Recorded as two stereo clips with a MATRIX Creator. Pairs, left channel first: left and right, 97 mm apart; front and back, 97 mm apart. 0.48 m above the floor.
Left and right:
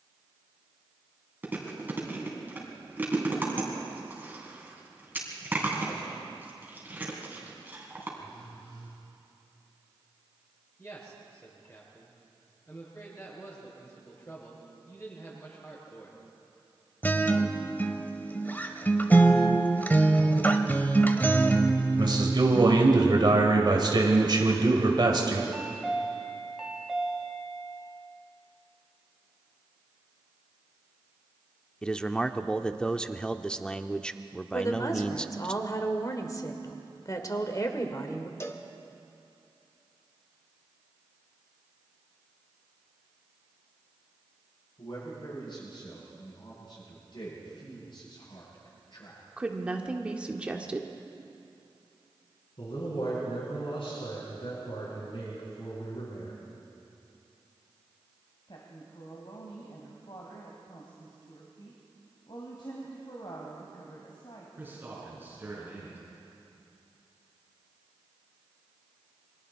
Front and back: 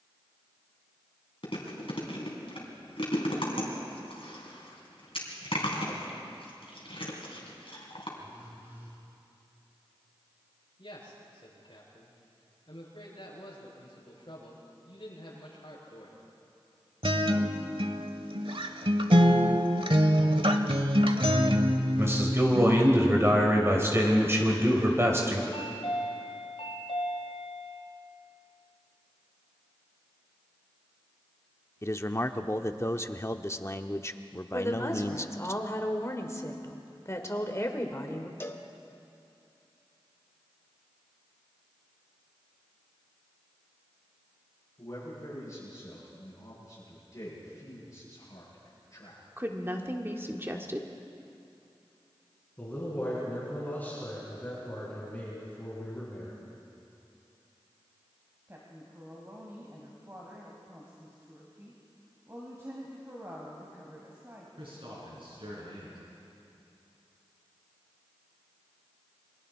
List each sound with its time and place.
1.4 s chewing: 20° right, 3.5 m
8.2 s a phone buzzing: 115° left, 7 m
10.8 s a man speaking: 35° left, 7 m
17.0 s a guitar: 160° left, 1.0 m
22.0 s a man speaking: 120° right, 2.5 m
25.5 s a chime: 5° right, 2.5 m
31.8 s a man speaking: 20° left, 0.7 m
34.5 s a woman speaking: 50° left, 1.8 m
38.4 s a cowbell: 50° left, 1.1 m
44.8 s a man speaking: 55° left, 9.5 m
49.4 s a woman speaking: 150° right, 1.3 m
52.6 s a man speaking: 70° left, 6 m
58.5 s a woman speaking: 120° left, 2.5 m
64.6 s a man speaking: 155° right, 5.5 m